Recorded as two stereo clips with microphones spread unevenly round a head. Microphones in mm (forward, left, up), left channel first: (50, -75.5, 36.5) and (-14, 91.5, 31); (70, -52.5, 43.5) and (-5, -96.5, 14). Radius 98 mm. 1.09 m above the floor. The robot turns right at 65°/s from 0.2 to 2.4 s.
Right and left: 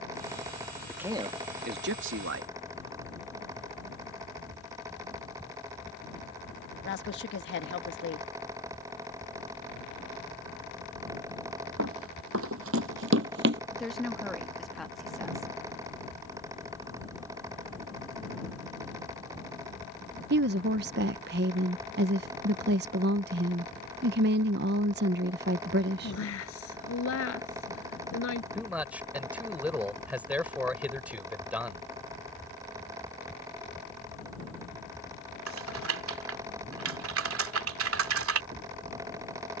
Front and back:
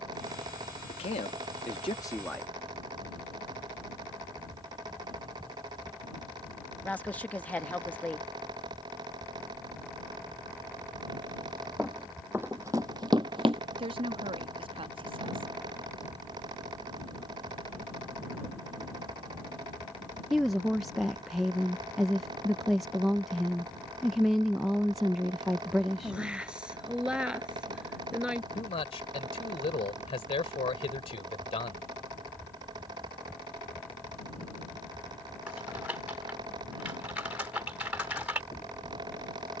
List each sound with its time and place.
0.9 s a man speaking: 25° left; by 2.5 s 120° left
6.8 s a woman speaking: 45° right
11.8 s running footsteps: 120° left; by 13.6 s 140° left
13.7 s a woman speaking: 160° right
20.3 s a woman speaking: 130° left
26.0 s a woman speaking: 70° right
28.6 s a man speaking: 30° left
35.5 s typing on a keyboard: 125° left
38.5 s a thud: 65° left